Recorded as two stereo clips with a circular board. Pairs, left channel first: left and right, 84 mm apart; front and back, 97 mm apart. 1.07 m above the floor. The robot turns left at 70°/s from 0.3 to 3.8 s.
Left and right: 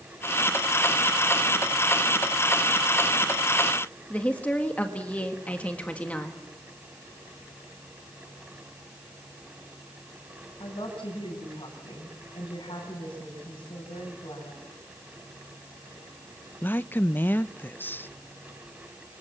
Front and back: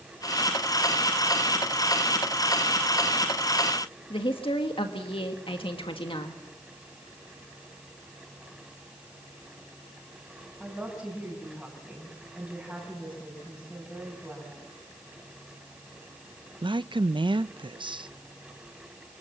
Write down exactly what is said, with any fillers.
The history of the year eighteen twenty-nine. I love to hear you talking, and your happiness makes me so very glad. Like a mantis.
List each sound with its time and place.
4.1 s a woman speaking: 15° left, 1.8 m
10.6 s a woman speaking: 95° left, 6.5 m
16.6 s a woman speaking: 155° left, 0.5 m